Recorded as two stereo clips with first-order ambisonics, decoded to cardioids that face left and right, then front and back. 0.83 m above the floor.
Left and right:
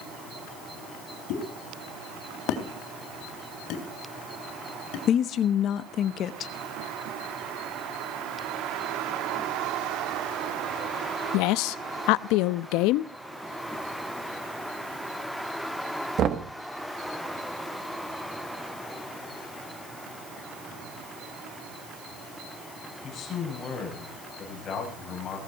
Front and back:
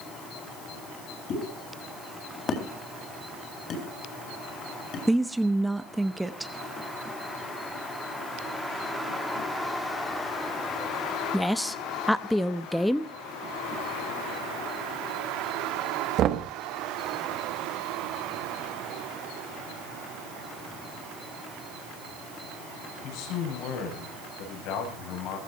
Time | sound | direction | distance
1.3 | a pop | 55° left | 3.5 m
5.1 | a woman speaking | 95° left | 0.9 m
11.3 | a woman speaking | 85° left | 0.6 m
16.2 | knocking | 135° right | 1.1 m
23.0 | a man speaking | 25° left | 6 m